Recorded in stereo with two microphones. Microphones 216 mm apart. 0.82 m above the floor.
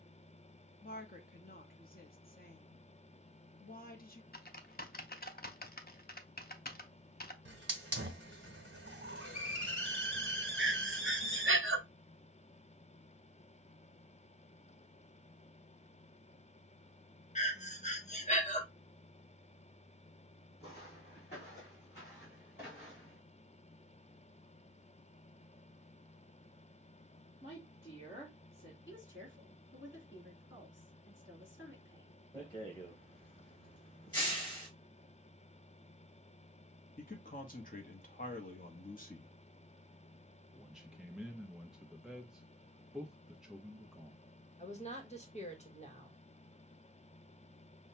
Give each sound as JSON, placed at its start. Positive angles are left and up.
{"t": 0.8, "sound": "a woman speaking", "side_deg": 45, "distance_m": 0.9}
{"t": 4.3, "sound": "typing on a keyboard", "side_deg": 45, "distance_m": 0.5}
{"t": 7.5, "sound": "a hiss", "side_deg": -60, "distance_m": 1.0}
{"t": 10.6, "sound": "breathing", "side_deg": -65, "distance_m": 0.6}
{"t": 17.4, "sound": "breathing", "side_deg": 35, "distance_m": 0.7}
{"t": 20.6, "sound": "footsteps", "side_deg": 50, "distance_m": 2.0}
{"t": 27.4, "sound": "a woman speaking", "side_deg": 55, "distance_m": 1.5}
{"t": 28.9, "sound": "a woman speaking", "side_deg": 60, "distance_m": 2.5}
{"t": 32.3, "sound": "a rattle", "side_deg": 20, "distance_m": 2.0}
{"t": 37.0, "sound": "a man speaking", "side_deg": 40, "distance_m": 0.8}
{"t": 40.5, "sound": "a man speaking", "side_deg": 0, "distance_m": 0.6}
{"t": 44.6, "sound": "a woman speaking", "side_deg": 30, "distance_m": 1.1}